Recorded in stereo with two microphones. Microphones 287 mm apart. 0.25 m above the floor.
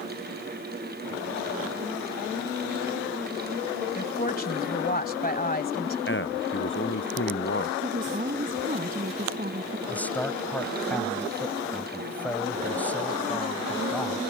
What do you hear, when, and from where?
4.0 s a woman speaking: 30° left (ahead or behind)
6.1 s a man speaking: 40° left (ahead or behind)
7.8 s a woman speaking: 30° right (ahead or behind)
9.9 s a man speaking: 5° left (ahead or behind)